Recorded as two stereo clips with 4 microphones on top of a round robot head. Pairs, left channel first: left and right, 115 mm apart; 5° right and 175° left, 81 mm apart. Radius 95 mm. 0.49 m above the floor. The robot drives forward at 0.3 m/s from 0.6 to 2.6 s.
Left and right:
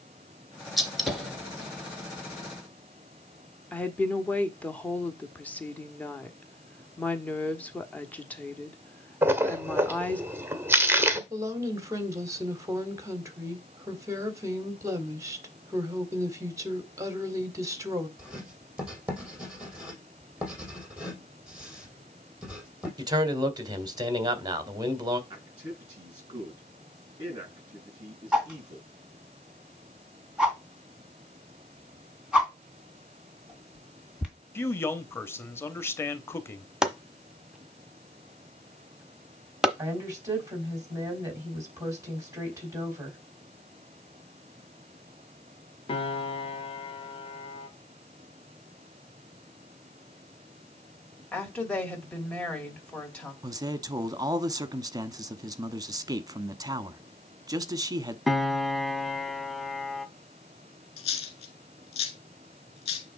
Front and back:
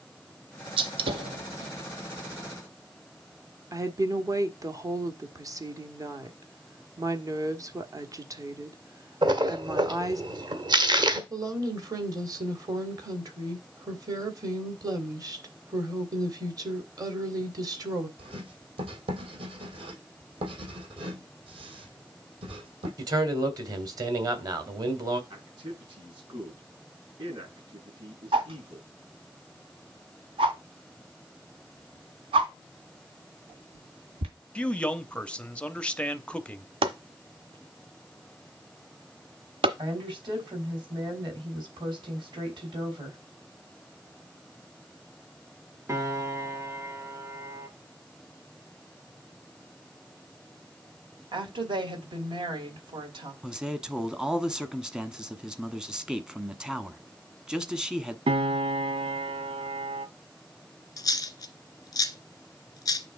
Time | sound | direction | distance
0.8 | a gunshot | straight behind | 1.5 m
3.7 | a woman speaking | 160° left | 1.3 m
9.2 | a splash | 160° right | 1.4 m
11.3 | a woman speaking | 150° right | 1.8 m
18.2 | writing | 170° right | 3.5 m
23.0 | a man speaking | 140° right | 1.8 m
25.3 | a man speaking | 140° right | 6 m
28.3 | a whoosh | 175° right | 3 m
34.5 | a man speaking | 55° left | 0.9 m
36.8 | chopping | 175° right | 1.1 m
39.8 | a woman speaking | 155° right | 5 m
45.9 | a piano | 125° left | 2.0 m
51.3 | a woman speaking | 170° left | 2.5 m
53.4 | a man speaking | 110° right | 1.0 m
58.3 | a piano | straight behind | 0.6 m
61.0 | a dropped coin | 45° left | 1.7 m